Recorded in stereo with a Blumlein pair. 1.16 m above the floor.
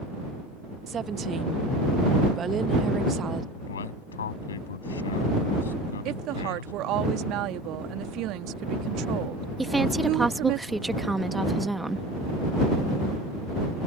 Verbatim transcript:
seventeen. Berlin herring salad. If the heart were always malleable and the feelings could be controlled. He fancied a possible future comment of his own.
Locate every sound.
0.9 s a woman speaking: 25° right
3.5 s a man speaking: 65° left
6.0 s a woman speaking: 35° right
9.6 s a woman speaking: 5° right